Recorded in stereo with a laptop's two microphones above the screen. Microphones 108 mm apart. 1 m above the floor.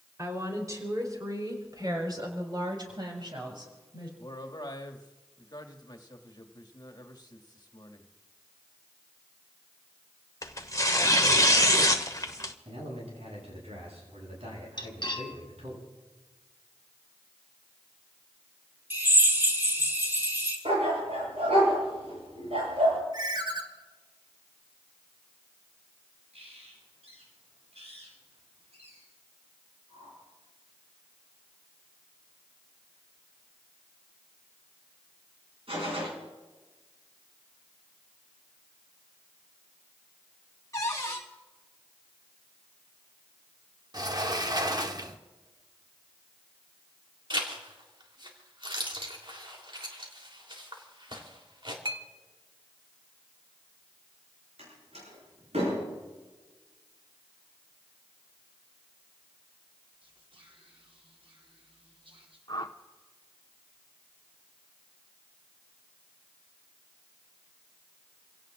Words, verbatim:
I wanted two or three pairs of the large clamshells. Moreover, I have regarded myself as your prisoner ever since this morning. An element added to the dress or to the diet heightens greatly the total.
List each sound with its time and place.
0.2 s a woman speaking: 30° right (ahead or behind), 4 m; by 4.1 s 45° right (ahead or behind), 6 m
4.2 s a man speaking: 40° left (ahead or behind), 2.0 m
10.4 s tearing paper: 30° left (ahead or behind), 1.2 m
12.7 s a man speaking: 80° right, 9 m
14.8 s cutlery clinking: 45° left (ahead or behind), 1.5 m
18.9 s a drill: 20° right (ahead or behind), 5.5 m
20.6 s a dog barking: 70° right (ahead or behind), 8.5 m
23.1 s a ringtone: 45° right (ahead or behind), 2.5 m
26.3 s a bird: 85° right, 6.5 m
29.9 s a whoosh: 55° right (ahead or behind), 8.5 m
35.7 s a gunshot: 60° right (ahead or behind), 3 m
40.7 s a cupboard door: 30° left (ahead or behind), 2 m
43.9 s a sliding door: 40° right (ahead or behind), 1.1 m
47.3 s a zipper: 50° right (ahead or behind), 3 m
51.9 s a clink: 45° right (ahead or behind), 1.8 m
54.6 s a door slam: 85° right, 10 m
60.0 s whispering: 50° right (ahead or behind), 1.0 m
62.5 s a whoosh: 40° left (ahead or behind), 1.3 m